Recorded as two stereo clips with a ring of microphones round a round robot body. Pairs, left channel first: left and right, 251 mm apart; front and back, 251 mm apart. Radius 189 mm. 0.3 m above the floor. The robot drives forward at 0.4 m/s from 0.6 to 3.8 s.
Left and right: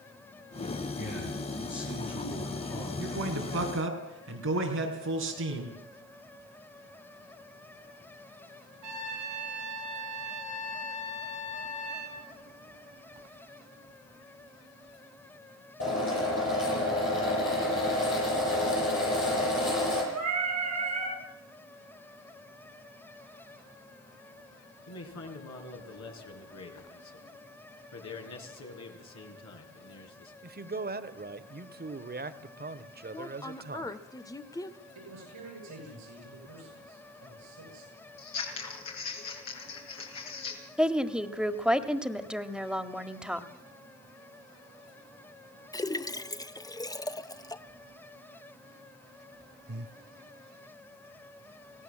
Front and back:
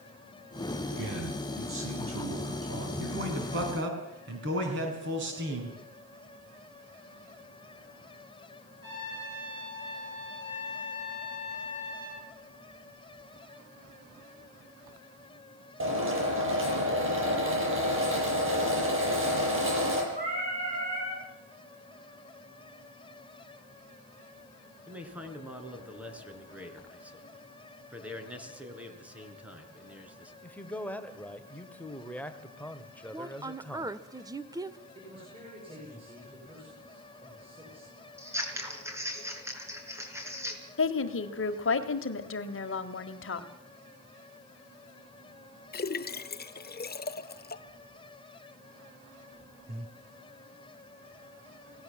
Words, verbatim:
You're going to buck up and go ahead full steam. You may find a model of the lesser and the greater, I say, for they are necessarily of the same type, and there is this... If you go at it right, you two will react upon each other what as a type. What on earth did you give... Katie and he grew quite intimate during their long morning talk.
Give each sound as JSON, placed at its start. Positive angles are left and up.
{"t": 1.0, "sound": "a man speaking", "azimuth_deg": 145, "distance_m": 9.0}
{"t": 3.0, "sound": "a man speaking", "azimuth_deg": -125, "distance_m": 4.5}
{"t": 8.8, "sound": "a trumpet", "azimuth_deg": -100, "distance_m": 7.0}
{"t": 15.8, "sound": "a drill", "azimuth_deg": 145, "distance_m": 9.0}
{"t": 20.1, "sound": "singing", "azimuth_deg": -110, "distance_m": 7.0}
{"t": 24.9, "sound": "a man speaking", "azimuth_deg": 95, "distance_m": 4.0}
{"t": 30.4, "sound": "a man speaking", "azimuth_deg": -80, "distance_m": 1.3}
{"t": 33.1, "sound": "a woman speaking", "azimuth_deg": 135, "distance_m": 1.0}
{"t": 35.0, "sound": "a man speaking", "azimuth_deg": -105, "distance_m": 8.5}
{"t": 38.2, "sound": "scissors", "azimuth_deg": 100, "distance_m": 5.0}
{"t": 40.8, "sound": "a woman speaking", "azimuth_deg": -5, "distance_m": 1.6}
{"t": 45.7, "sound": "a splash", "azimuth_deg": 20, "distance_m": 0.9}
{"t": 49.7, "sound": "breathing", "azimuth_deg": -120, "distance_m": 0.8}